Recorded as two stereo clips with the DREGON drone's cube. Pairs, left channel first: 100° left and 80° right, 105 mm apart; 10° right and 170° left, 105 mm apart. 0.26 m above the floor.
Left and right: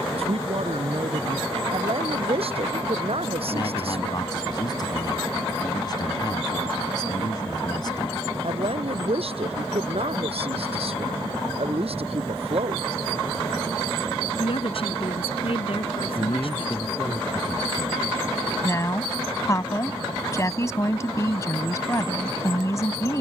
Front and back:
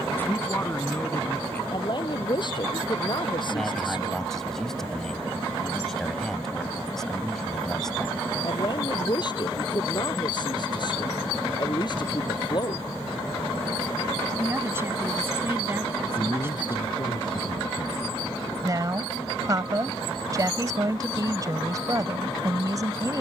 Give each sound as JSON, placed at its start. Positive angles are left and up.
{"t": 0.2, "sound": "a man speaking", "azimuth_deg": -80}
{"t": 1.7, "sound": "a woman speaking", "azimuth_deg": -55}
{"t": 3.5, "sound": "a man speaking", "azimuth_deg": 75}
{"t": 8.4, "sound": "a woman speaking", "azimuth_deg": -55}
{"t": 14.3, "sound": "a woman speaking", "azimuth_deg": 105}
{"t": 16.2, "sound": "a man speaking", "azimuth_deg": 30}
{"t": 18.6, "sound": "a woman speaking", "azimuth_deg": 140}